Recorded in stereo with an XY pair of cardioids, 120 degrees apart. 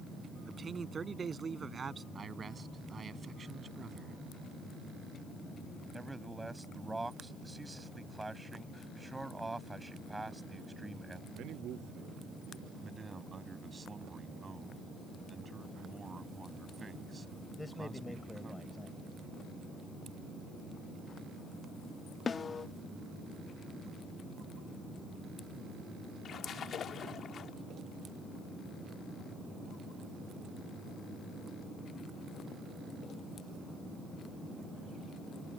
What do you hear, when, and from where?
0.5 s a man speaking: 30° right
2.1 s a man speaking: 30° right
5.9 s a man speaking: 15° right
11.3 s a man speaking: 65° right
12.8 s a man speaking: 30° right
17.6 s a man speaking: 10° left
22.3 s a snare drum: 35° left
26.2 s a splash: 50° left